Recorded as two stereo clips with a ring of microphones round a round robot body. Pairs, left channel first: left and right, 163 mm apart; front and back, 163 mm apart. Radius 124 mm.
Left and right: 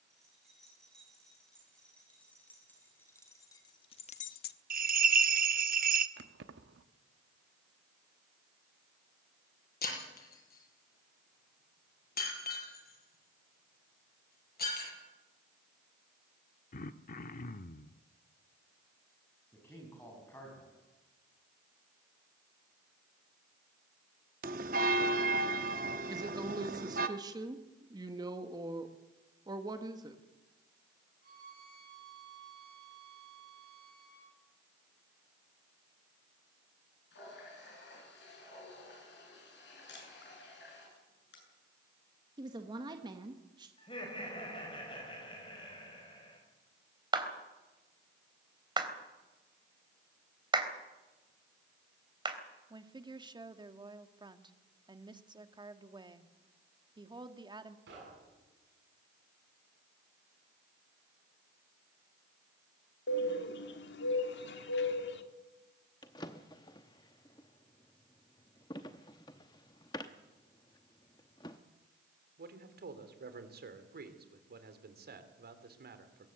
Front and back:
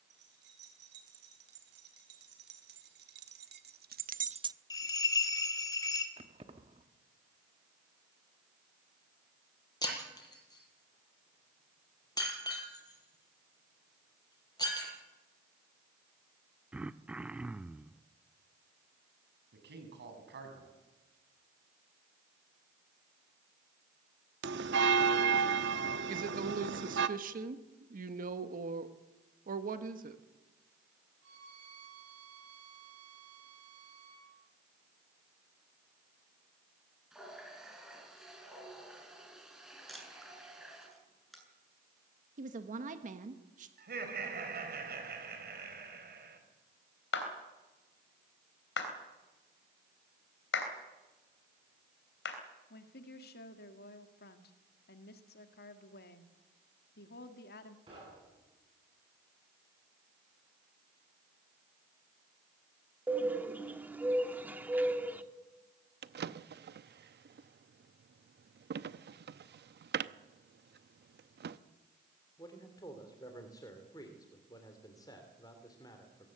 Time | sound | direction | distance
0.1 | keys jangling | straight behind | 6 m
4.7 | a bell | 70° right | 1.2 m
6.2 | keys jangling | 115° right | 0.8 m
9.8 | breaking glass | 65° left | 7.5 m
16.7 | throat clearing | 100° left | 0.5 m
19.5 | a man speaking | 170° left | 5.5 m
24.4 | a bell | 145° right | 0.7 m
26.1 | a woman speaking | 155° right | 1.4 m
31.2 | a violin | 140° right | 8.5 m
37.1 | a running tap | 90° left | 6.5 m
39.9 | a camera shutter | 90° left | 8 m
42.4 | a woman speaking | 150° right | 1.3 m
43.8 | laughter | 160° left | 5 m
47.1 | a clap | 30° right | 3.5 m
52.7 | a woman speaking | 30° right | 1.7 m
57.9 | knocking | 110° right | 8 m
63.1 | a bird | 100° left | 1.5 m
66.0 | a drawer | 160° left | 0.8 m
72.4 | a man speaking | 75° right | 3 m